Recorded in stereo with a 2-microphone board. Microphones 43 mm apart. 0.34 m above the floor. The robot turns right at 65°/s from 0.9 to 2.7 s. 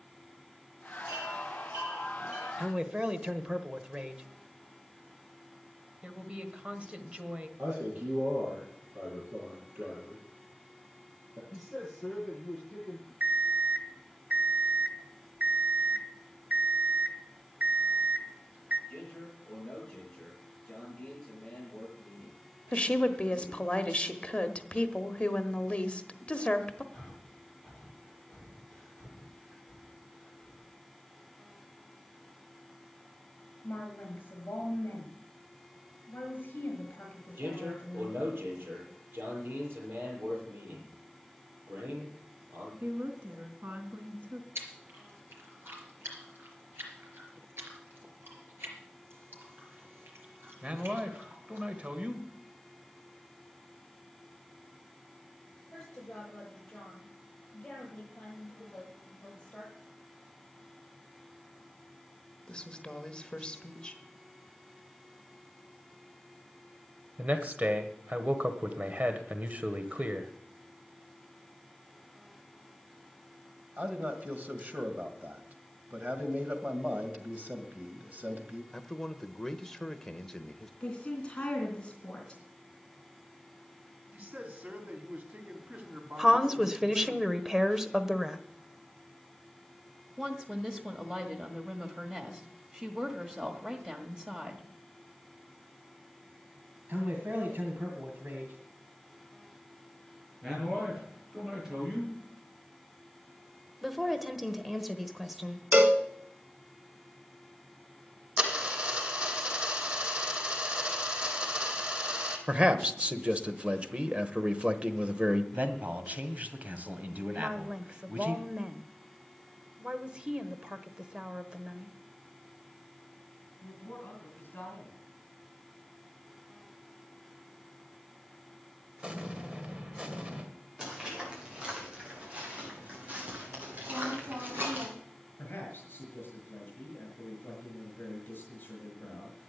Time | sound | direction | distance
1.1 | a chime | 115° right | 9.5 m
2.6 | a man speaking | 30° right (ahead or behind) | 1.2 m
6.0 | a woman speaking | 35° right (ahead or behind) | 1.5 m
7.6 | a man speaking | 45° right (ahead or behind) | 7.5 m
11.5 | a man speaking | centre (ahead or behind) | 9.5 m
13.2 | an alarm clock | 45° right (ahead or behind) | 0.9 m
18.9 | a man speaking | 15° left (ahead or behind) | 7.5 m
22.7 | a woman speaking | 30° left (ahead or behind) | 1.2 m
26.9 | breathing | 15° left (ahead or behind) | 9 m
33.6 | a woman speaking | 45° left (ahead or behind) | 6 m
37.4 | a man speaking | 65° right (ahead or behind) | 8 m
42.8 | a woman speaking | 55° right (ahead or behind) | 2.5 m
44.5 | chewing | 80° right | 4 m
50.6 | a man speaking | 35° right (ahead or behind) | 1.7 m
55.7 | a woman speaking | 15° left (ahead or behind) | 9 m
62.5 | a woman speaking | 25° left (ahead or behind) | 1.2 m
67.2 | a man speaking | 45° right (ahead or behind) | 1.1 m
73.8 | a man speaking | 45° right (ahead or behind) | 1.9 m
78.7 | a man speaking | 10° left (ahead or behind) | 0.9 m
80.8 | a woman speaking | 25° left (ahead or behind) | 3 m
84.1 | a man speaking | 45° right (ahead or behind) | 3 m
86.2 | a woman speaking | 15° right (ahead or behind) | 1.0 m
90.2 | a woman speaking | 25° right (ahead or behind) | 1.6 m
96.9 | a man speaking | 60° right (ahead or behind) | 2.5 m
100.4 | a man speaking | 15° right (ahead or behind) | 7 m
103.8 | a woman speaking | 5° right (ahead or behind) | 1.1 m
105.7 | a cowbell | 60° right (ahead or behind) | 1.3 m
108.4 | a dropped coin | 30° right (ahead or behind) | 2.5 m
112.5 | a man speaking | 30° right (ahead or behind) | 1.0 m
115.5 | a man speaking | 45° right (ahead or behind) | 1.6 m
117.4 | a woman speaking | 30° right (ahead or behind) | 0.9 m
123.6 | a man speaking | 55° left (ahead or behind) | 3.5 m
129.0 | an explosion | 30° right (ahead or behind) | 1.8 m
130.8 | footsteps | 20° right (ahead or behind) | 7.5 m
133.9 | a woman speaking | 55° right (ahead or behind) | 2.5 m
135.4 | a man speaking | 45° left (ahead or behind) | 5.5 m